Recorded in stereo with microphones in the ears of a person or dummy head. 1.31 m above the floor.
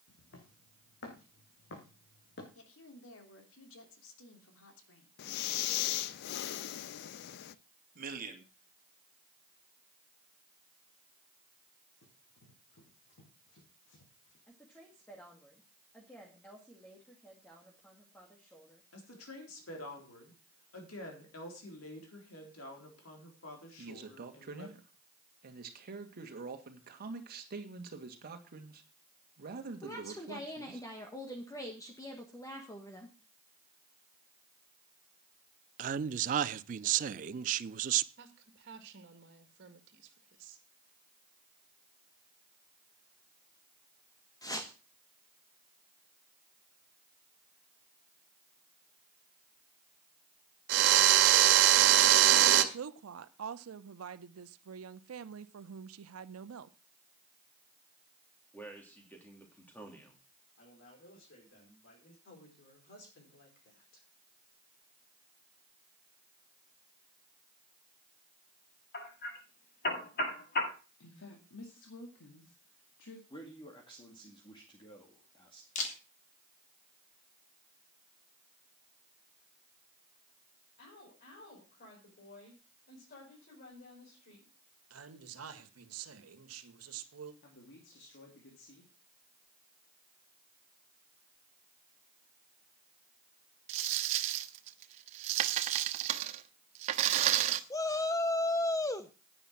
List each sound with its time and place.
0.1 s footsteps: 70° left (ahead or behind), 4.5 m; by 2.5 s 65° left (ahead or behind), 4.5 m
2.5 s a woman speaking: 80° left, 3 m
5.2 s breathing: 60° left (ahead or behind), 0.7 m
8.0 s a man speaking: 50° right (ahead or behind), 2 m
12.0 s running footsteps: 75° left (ahead or behind), 6 m
14.5 s a woman speaking: 5° left (ahead or behind), 2.5 m
18.9 s a woman speaking: 85° left, 4 m
23.8 s a man speaking: 50° right (ahead or behind), 1.9 m
29.8 s a woman speaking: 15° left (ahead or behind), 1.7 m
35.8 s a man speaking: 45° right (ahead or behind), 0.7 m
38.2 s a woman speaking: 55° right (ahead or behind), 2.0 m
44.4 s a whoosh: 15° left (ahead or behind), 1.4 m
50.7 s a drill: 60° right (ahead or behind), 1.7 m
52.7 s a woman speaking: 80° right, 0.7 m
58.5 s a man speaking: 5° left (ahead or behind), 3 m
60.6 s a man speaking: 70° left (ahead or behind), 5 m
62.2 s a woman speaking: 55° left (ahead or behind), 5 m
68.9 s hammering: 60° left (ahead or behind), 8 m
71.0 s a woman speaking: 80° left, 2 m
73.3 s a man speaking: 20° left (ahead or behind), 2 m
75.8 s a camera shutter: 45° left (ahead or behind), 3.5 m
80.8 s a woman speaking: 50° left (ahead or behind), 5 m
84.9 s a man speaking: 80° right, 1.9 m
87.4 s a man speaking: 60° left (ahead or behind), 3 m
93.7 s a dropped coin: 35° right (ahead or behind), 1.1 m
97.7 s a shout: 15° left (ahead or behind), 1.1 m